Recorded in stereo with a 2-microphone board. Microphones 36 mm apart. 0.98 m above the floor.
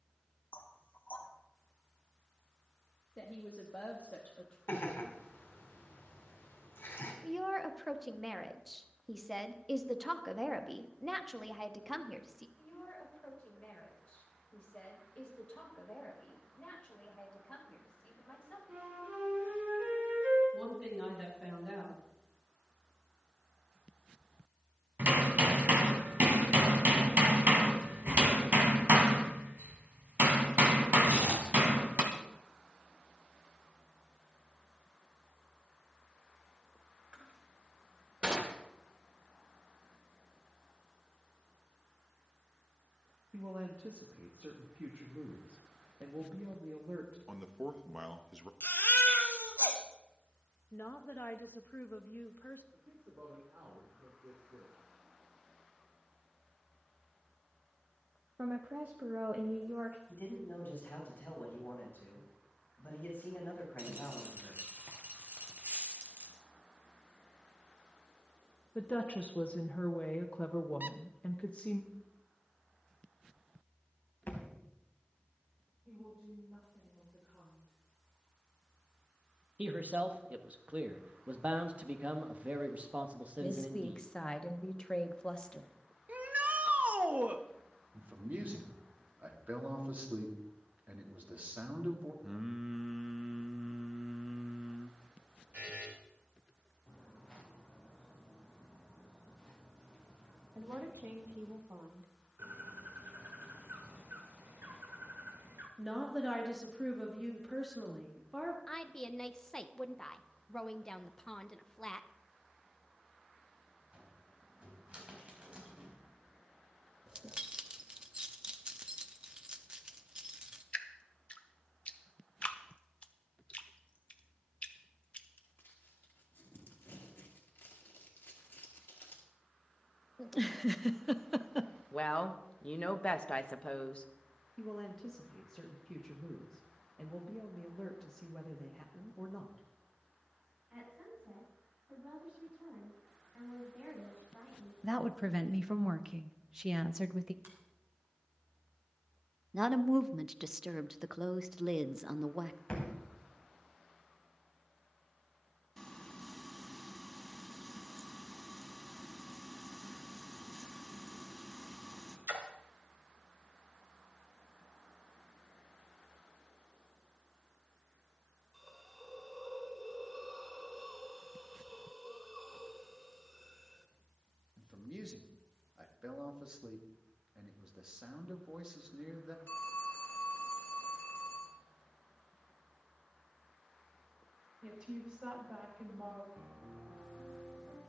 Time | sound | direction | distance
0.5 | knocking | 65° left (ahead or behind) | 1.6 m
3.2 | a woman speaking | 40° left (ahead or behind) | 1.1 m
4.7 | laughter | 85° left | 3 m
7.2 | a woman speaking | 5° right (ahead or behind) | 1.1 m
12.6 | a woman speaking | 35° left (ahead or behind) | 4.5 m
18.7 | a flute | 65° right (ahead or behind) | 6.5 m
20.5 | a woman speaking | 25° right (ahead or behind) | 7 m
25.0 | hammering | 55° right (ahead or behind) | 1.8 m
31.0 | tearing paper | 50° right (ahead or behind) | 2.5 m
37.1 | crushing | 35° right (ahead or behind) | 2.5 m
43.3 | a man speaking | 65° right (ahead or behind) | 1.5 m
47.3 | a man speaking | 20° right (ahead or behind) | 1.0 m
48.6 | a baby crying | 70° left (ahead or behind) | 1.9 m
50.7 | a woman speaking | 55° left (ahead or behind) | 0.8 m
52.7 | a man speaking | 70° right (ahead or behind) | 2.5 m
58.4 | a woman speaking | 55° right (ahead or behind) | 0.9 m
60.1 | a man speaking | 65° left (ahead or behind) | 6 m
63.8 | a dropped coin | 60° right (ahead or behind) | 2.0 m
68.8 | a woman speaking | 35° left (ahead or behind) | 1.0 m
70.8 | a squeak | 60° right (ahead or behind) | 0.5 m
74.3 | a thud | 60° left (ahead or behind) | 2.5 m
75.8 | a woman speaking | 20° right (ahead or behind) | 4.5 m
79.6 | a man speaking | 40° right (ahead or behind) | 1.0 m
83.4 | a woman speaking | 20° left (ahead or behind) | 1.0 m
86.1 | a shout | 45° right (ahead or behind) | 1.2 m
87.9 | a man speaking | 50° right (ahead or behind) | 2.5 m
92.2 | singing | 20° right (ahead or behind) | 0.8 m
95.5 | a buzzer | 45° right (ahead or behind) | 7.5 m
96.9 | footsteps | 25° left (ahead or behind) | 4.5 m
100.5 | a woman speaking | 65° right (ahead or behind) | 1.8 m
102.4 | a bird | 80° right | 1.7 m
105.8 | a woman speaking | 5° right (ahead or behind) | 1.5 m
108.7 | a woman speaking | 20° left (ahead or behind) | 0.8 m
113.9 | a cupboard door | 30° right (ahead or behind) | 4 m
117.1 | keys jangling | 30° right (ahead or behind) | 0.9 m
120.7 | dripping | 35° left (ahead or behind) | 0.9 m
125.4 | crumpling | 75° left (ahead or behind) | 2 m
130.2 | a giggle | centre (ahead or behind) | 0.5 m
131.9 | a woman speaking | 35° left (ahead or behind) | 0.9 m
134.6 | a man speaking | 5° left (ahead or behind) | 1.3 m
140.7 | a woman speaking | 35° right (ahead or behind) | 6.5 m
144.8 | a woman speaking | 15° right (ahead or behind) | 0.7 m
147.4 | a finger snap | 80° right | 3 m
149.5 | a woman speaking | 15° right (ahead or behind) | 0.6 m
152.7 | a thud | 30° left (ahead or behind) | 3.5 m
155.8 | frying | 10° left (ahead or behind) | 1.6 m
162.3 | a splash | 70° right (ahead or behind) | 1.6 m
168.5 | a hiss | 5° right (ahead or behind) | 2 m
174.6 | a man speaking | 20° right (ahead or behind) | 1.7 m
179.5 | a phone ringing | 80° left | 2.5 m
184.6 | a woman speaking | 35° right (ahead or behind) | 4 m
186.3 | a piano | 55° right (ahead or behind) | 2.5 m